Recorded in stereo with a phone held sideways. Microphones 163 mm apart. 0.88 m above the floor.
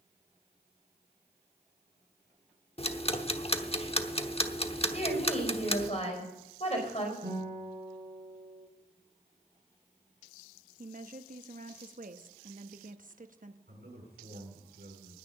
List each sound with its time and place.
2.8 s ticking: 35° left (ahead or behind), 0.9 m
4.9 s a woman speaking: 40° left (ahead or behind), 5 m
7.2 s a guitar: 90° right, 8.5 m
10.8 s a woman speaking: 55° right (ahead or behind), 1.0 m
13.7 s a man speaking: 85° right, 7 m